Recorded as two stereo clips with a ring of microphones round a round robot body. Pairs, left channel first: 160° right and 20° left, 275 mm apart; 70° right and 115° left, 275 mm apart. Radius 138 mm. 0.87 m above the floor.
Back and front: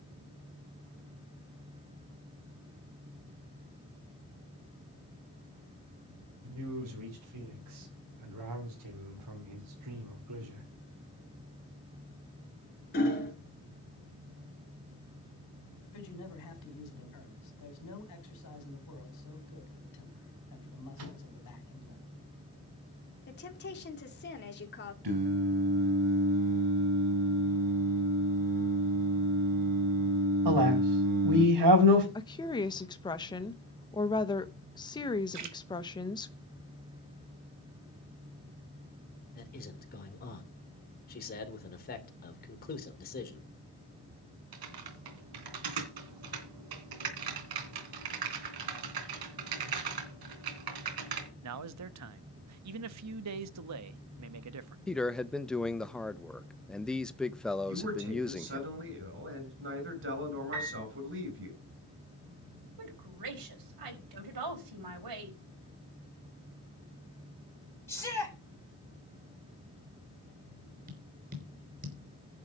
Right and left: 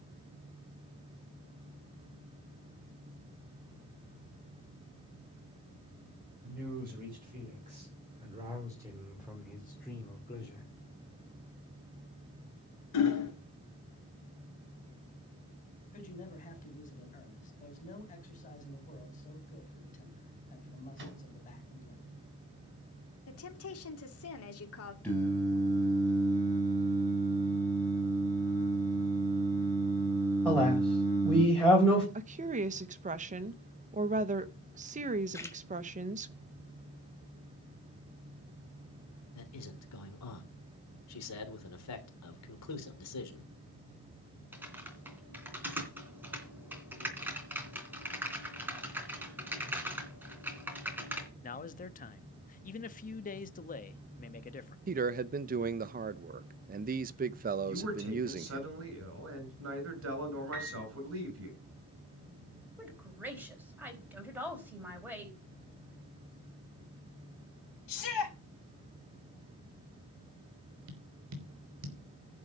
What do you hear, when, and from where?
6.4 s a man speaking: 55° left, 5 m; by 10.7 s 5° right, 2.5 m
12.9 s hammering: 100° right, 3 m
15.9 s a man speaking: 130° right, 4 m
21.0 s a microwave: 60° left, 5.5 m
23.3 s a woman speaking: 105° right, 2.5 m
25.0 s singing: 20° left, 4.5 m
30.4 s a man speaking: 20° left, 3.5 m
32.1 s a woman speaking: 145° left, 0.9 m
35.3 s a splash: 10° left, 1.5 m
39.4 s a man speaking: 100° right, 3 m
44.5 s typing on a keyboard: 30° left, 3 m
51.4 s a man speaking: 5° right, 0.9 m
54.9 s a man speaking: 120° left, 0.6 m
57.7 s a man speaking: 70° left, 5 m
60.5 s a piano: 55° left, 5 m
62.8 s a woman speaking: 30° left, 4.5 m
67.9 s a shout: 75° right, 3 m
70.9 s tapping: 85° left, 3 m